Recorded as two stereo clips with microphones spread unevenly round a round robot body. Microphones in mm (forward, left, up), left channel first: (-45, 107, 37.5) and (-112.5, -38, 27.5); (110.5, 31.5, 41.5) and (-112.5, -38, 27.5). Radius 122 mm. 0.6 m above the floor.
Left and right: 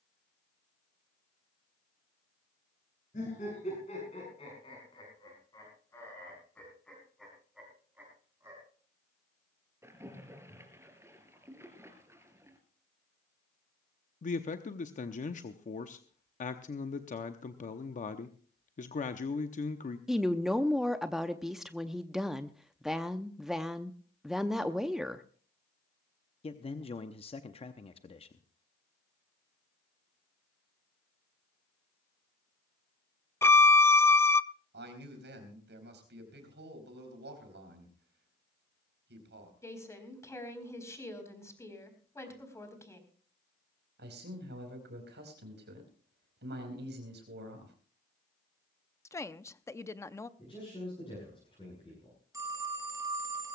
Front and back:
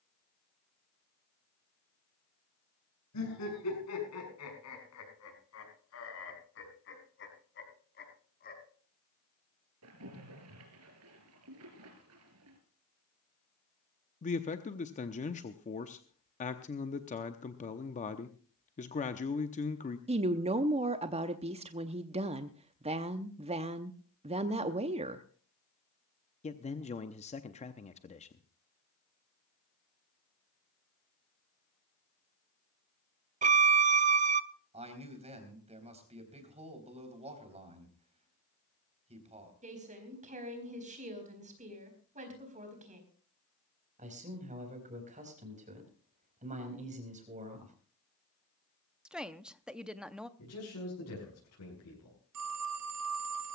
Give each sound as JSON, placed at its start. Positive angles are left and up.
{"t": 3.1, "sound": "laughter", "azimuth_deg": 5, "distance_m": 7.0}
{"t": 9.8, "sound": "a splash", "azimuth_deg": 170, "distance_m": 3.0}
{"t": 14.2, "sound": "a man speaking", "azimuth_deg": 70, "distance_m": 0.8}
{"t": 20.1, "sound": "a woman speaking", "azimuth_deg": 165, "distance_m": 0.8}
{"t": 26.4, "sound": "a man speaking", "azimuth_deg": 60, "distance_m": 0.8}
{"t": 33.4, "sound": "a violin", "azimuth_deg": 145, "distance_m": 0.6}
{"t": 34.7, "sound": "a man speaking", "azimuth_deg": -100, "distance_m": 3.5}
{"t": 39.6, "sound": "a woman speaking", "azimuth_deg": 140, "distance_m": 4.5}
{"t": 44.0, "sound": "a man speaking", "azimuth_deg": -105, "distance_m": 4.0}
{"t": 49.0, "sound": "a woman speaking", "azimuth_deg": 125, "distance_m": 0.7}
{"t": 50.4, "sound": "a man speaking", "azimuth_deg": -5, "distance_m": 6.5}
{"t": 52.3, "sound": "a phone ringing", "azimuth_deg": 175, "distance_m": 3.0}